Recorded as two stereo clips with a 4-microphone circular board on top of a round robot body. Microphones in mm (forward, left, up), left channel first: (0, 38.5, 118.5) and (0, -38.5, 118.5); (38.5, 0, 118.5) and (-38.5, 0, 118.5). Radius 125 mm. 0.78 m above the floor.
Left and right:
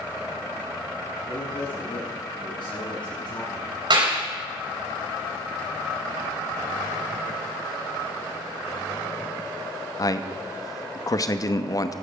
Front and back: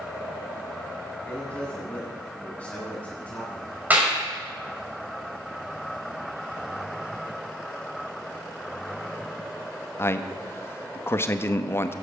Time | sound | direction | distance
1.2 | a man speaking | 75° left | 8.5 m
3.9 | a clap | 110° right | 4.5 m
10.0 | a man speaking | 55° left | 1.1 m